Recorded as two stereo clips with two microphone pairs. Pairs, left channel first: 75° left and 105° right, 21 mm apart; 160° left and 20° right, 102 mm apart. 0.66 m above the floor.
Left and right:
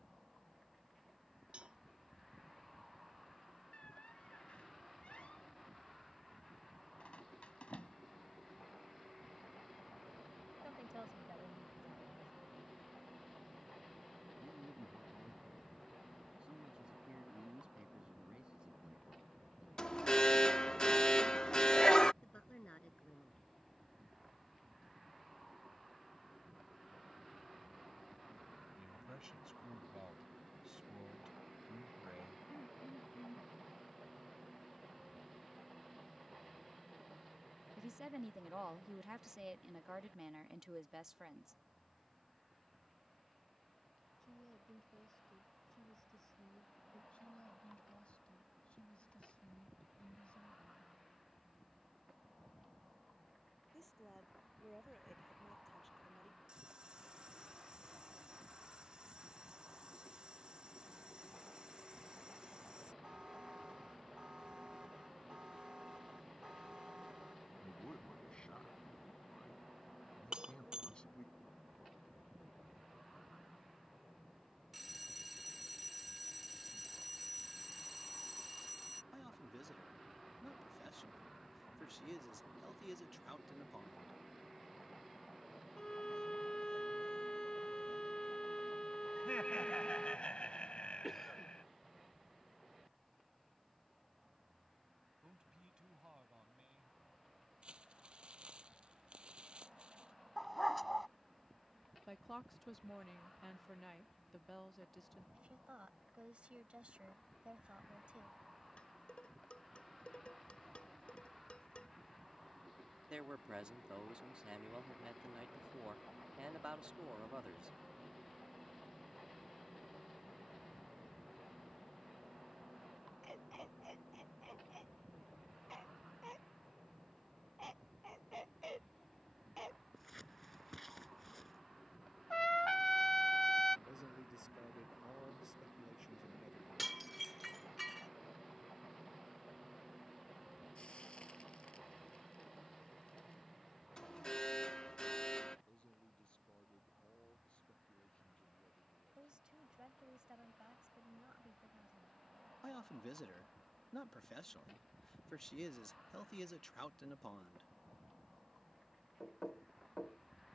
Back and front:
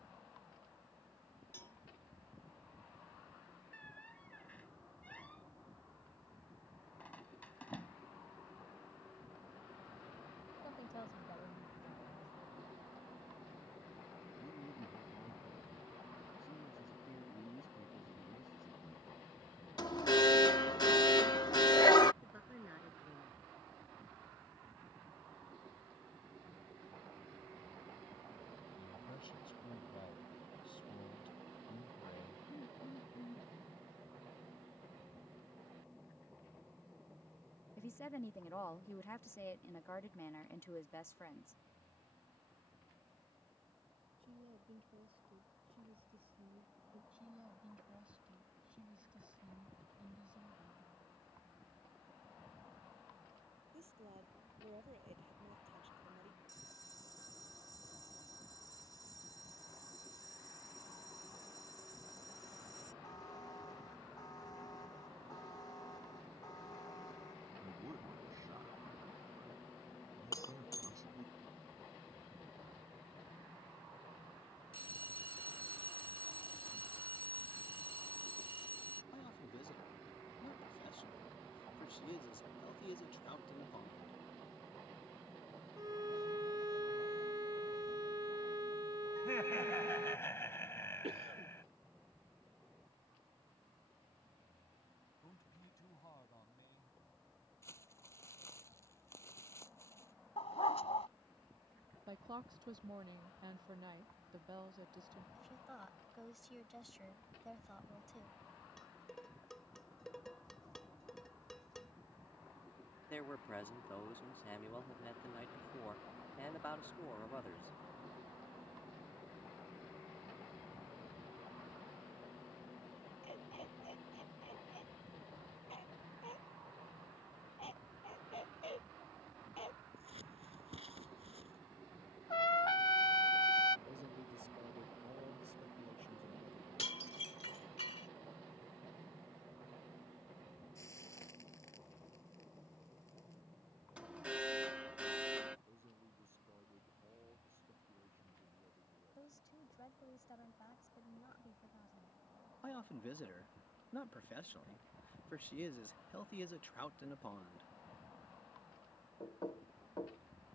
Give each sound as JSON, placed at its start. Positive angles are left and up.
{"t": 1.5, "sound": "a cowbell", "azimuth_deg": -135}
{"t": 3.7, "sound": "a squeak", "azimuth_deg": 80}
{"t": 10.6, "sound": "a woman speaking", "azimuth_deg": -160}
{"t": 14.4, "sound": "a man speaking", "azimuth_deg": -150}
{"t": 19.8, "sound": "an alarm", "azimuth_deg": 115}
{"t": 22.2, "sound": "a woman speaking", "azimuth_deg": 55}
{"t": 28.8, "sound": "a man speaking", "azimuth_deg": -170}
{"t": 32.5, "sound": "throat clearing", "azimuth_deg": 105}
{"t": 37.8, "sound": "a woman speaking", "azimuth_deg": -160}
{"t": 44.2, "sound": "a woman speaking", "azimuth_deg": 0}
{"t": 47.1, "sound": "a woman speaking", "azimuth_deg": 55}
{"t": 53.7, "sound": "a woman speaking", "azimuth_deg": -10}
{"t": 56.5, "sound": "a bell", "azimuth_deg": -150}
{"t": 63.0, "sound": "a buzzer", "azimuth_deg": -150}
{"t": 67.6, "sound": "a man speaking", "azimuth_deg": 35}
{"t": 70.3, "sound": "breaking glass", "azimuth_deg": -150}
{"t": 74.7, "sound": "a bell", "azimuth_deg": 170}
{"t": 79.1, "sound": "a man speaking", "azimuth_deg": 165}
{"t": 85.8, "sound": "a violin", "azimuth_deg": 25}
{"t": 89.2, "sound": "laughter", "azimuth_deg": 90}
{"t": 91.0, "sound": "a cough", "azimuth_deg": -15}
{"t": 95.2, "sound": "a man speaking", "azimuth_deg": -150}
{"t": 97.6, "sound": "crumpling", "azimuth_deg": -140}
{"t": 100.4, "sound": "a dog barking", "azimuth_deg": 165}
{"t": 102.1, "sound": "a woman speaking", "azimuth_deg": -5}
{"t": 105.3, "sound": "a woman speaking", "azimuth_deg": -110}
{"t": 108.8, "sound": "dishes clattering", "azimuth_deg": 70}
{"t": 113.1, "sound": "a man speaking", "azimuth_deg": -135}
{"t": 123.2, "sound": "a dog barking", "azimuth_deg": 175}
{"t": 129.9, "sound": "scissors", "azimuth_deg": -10}
{"t": 132.3, "sound": "a trumpet", "azimuth_deg": 130}
{"t": 133.9, "sound": "a man speaking", "azimuth_deg": -40}
{"t": 136.8, "sound": "dishes clattering", "azimuth_deg": 165}
{"t": 140.8, "sound": "frying", "azimuth_deg": 95}
{"t": 144.0, "sound": "an alarm", "azimuth_deg": 50}
{"t": 145.7, "sound": "a man speaking", "azimuth_deg": 45}
{"t": 149.2, "sound": "a woman speaking", "azimuth_deg": -150}
{"t": 152.6, "sound": "a man speaking", "azimuth_deg": 100}
{"t": 159.2, "sound": "knocking", "azimuth_deg": 120}